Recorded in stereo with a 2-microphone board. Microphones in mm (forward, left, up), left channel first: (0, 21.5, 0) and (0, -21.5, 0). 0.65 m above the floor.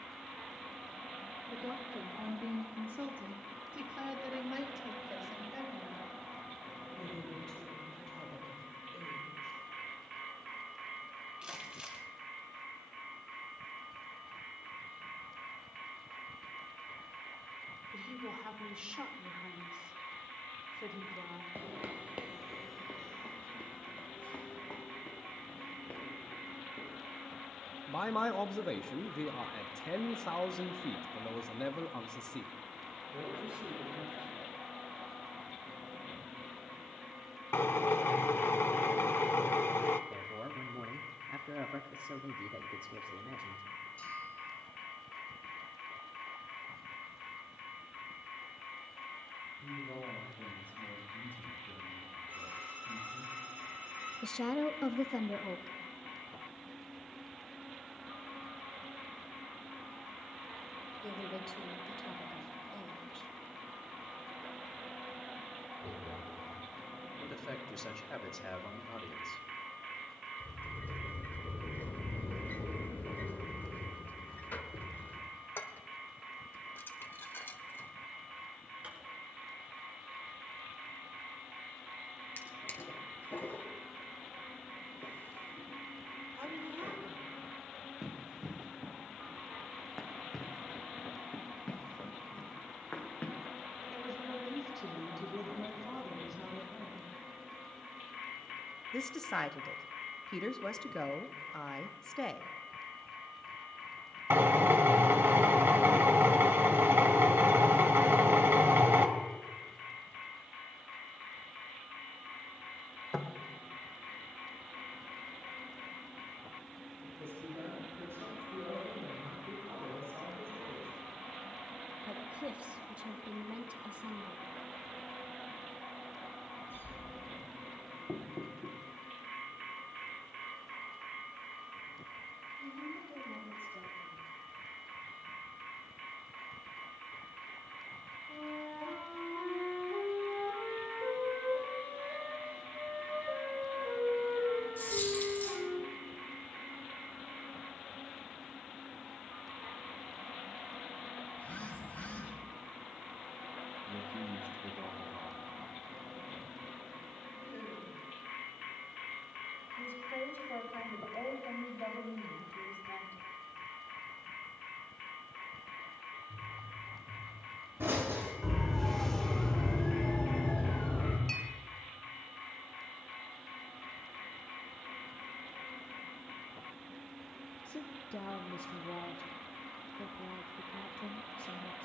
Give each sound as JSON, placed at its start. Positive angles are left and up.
{"t": 1.5, "sound": "a woman speaking", "side_deg": -40, "distance_m": 2.0}
{"t": 7.0, "sound": "a woman speaking", "side_deg": 20, "distance_m": 2.5}
{"t": 11.4, "sound": "crumpling", "side_deg": -25, "distance_m": 4.0}
{"t": 17.9, "sound": "a woman speaking", "side_deg": -25, "distance_m": 1.6}
{"t": 21.6, "sound": "footsteps", "side_deg": -60, "distance_m": 1.3}
{"t": 27.9, "sound": "a man speaking", "side_deg": 20, "distance_m": 0.7}
{"t": 33.1, "sound": "a man speaking", "side_deg": -40, "distance_m": 6.5}
{"t": 37.5, "sound": "a drill", "side_deg": 85, "distance_m": 0.7}
{"t": 40.1, "sound": "a man speaking", "side_deg": -35, "distance_m": 0.9}
{"t": 44.0, "sound": "a bell", "side_deg": 35, "distance_m": 6.5}
{"t": 49.6, "sound": "a man speaking", "side_deg": 55, "distance_m": 3.5}
{"t": 52.3, "sound": "a violin", "side_deg": -50, "distance_m": 7.0}
{"t": 54.2, "sound": "a woman speaking", "side_deg": 20, "distance_m": 0.6}
{"t": 61.0, "sound": "a woman speaking", "side_deg": 15, "distance_m": 2.0}
{"t": 65.8, "sound": "laughter", "side_deg": -70, "distance_m": 4.0}
{"t": 67.2, "sound": "a man speaking", "side_deg": 15, "distance_m": 1.4}
{"t": 70.4, "sound": "a sliding door", "side_deg": 50, "distance_m": 0.7}
{"t": 75.6, "sound": "dishes clattering", "side_deg": 65, "distance_m": 1.3}
{"t": 78.8, "sound": "dishes clattering", "side_deg": -40, "distance_m": 6.0}
{"t": 82.4, "sound": "a drawer", "side_deg": 55, "distance_m": 3.0}
{"t": 86.3, "sound": "a woman speaking", "side_deg": -70, "distance_m": 1.8}
{"t": 88.0, "sound": "running footsteps", "side_deg": -30, "distance_m": 3.5}
{"t": 93.9, "sound": "a woman speaking", "side_deg": -5, "distance_m": 4.5}
{"t": 98.9, "sound": "a woman speaking", "side_deg": 15, "distance_m": 0.8}
{"t": 104.3, "sound": "a drill", "side_deg": -80, "distance_m": 1.6}
{"t": 113.1, "sound": "knocking", "side_deg": -5, "distance_m": 1.4}
{"t": 117.0, "sound": "a man speaking", "side_deg": -85, "distance_m": 8.0}
{"t": 122.0, "sound": "a woman speaking", "side_deg": -35, "distance_m": 1.1}
{"t": 126.7, "sound": "a cough", "side_deg": 70, "distance_m": 6.0}
{"t": 128.1, "sound": "knocking", "side_deg": 30, "distance_m": 1.3}
{"t": 132.6, "sound": "a woman speaking", "side_deg": -65, "distance_m": 5.5}
{"t": 138.3, "sound": "a flute", "side_deg": -40, "distance_m": 10.0}
{"t": 144.8, "sound": "a dropped coin", "side_deg": 55, "distance_m": 5.5}
{"t": 151.3, "sound": "a phone buzzing", "side_deg": 45, "distance_m": 4.5}
{"t": 153.9, "sound": "a man speaking", "side_deg": -35, "distance_m": 1.3}
{"t": 157.3, "sound": "laughter", "side_deg": 70, "distance_m": 4.0}
{"t": 159.8, "sound": "a woman speaking", "side_deg": 65, "distance_m": 4.0}
{"t": 166.3, "sound": "a pop", "side_deg": -80, "distance_m": 8.0}
{"t": 168.4, "sound": "a siren", "side_deg": 5, "distance_m": 3.0}
{"t": 171.3, "sound": "a clink", "side_deg": 10, "distance_m": 3.5}
{"t": 177.7, "sound": "a woman speaking", "side_deg": 40, "distance_m": 0.7}